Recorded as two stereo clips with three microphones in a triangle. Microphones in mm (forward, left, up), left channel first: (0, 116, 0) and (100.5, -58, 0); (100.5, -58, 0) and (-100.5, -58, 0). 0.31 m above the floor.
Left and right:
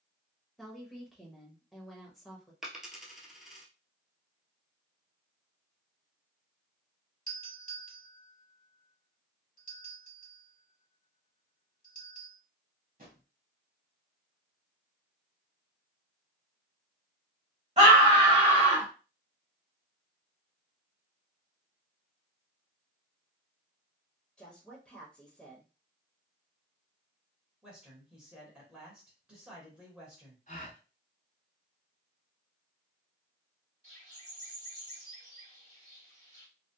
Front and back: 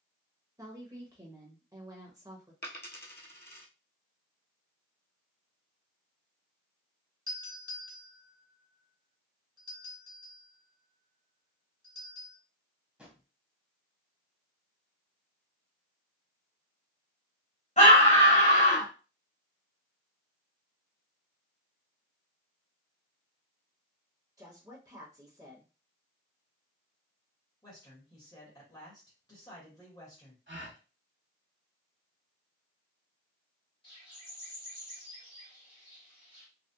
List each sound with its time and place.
0.6 s a woman speaking: 150° right, 0.8 m
2.6 s a dropped coin: 30° left, 0.7 m
7.3 s a doorbell: 125° left, 1.6 m
13.0 s a drawer: 95° right, 0.9 m
17.8 s a scream: 20° right, 1.8 m
24.4 s a woman speaking: 165° right, 1.1 m
27.6 s a man speaking: 15° left, 1.3 m
30.5 s a gasp: 165° left, 0.7 m
33.8 s a bird: 45° right, 1.5 m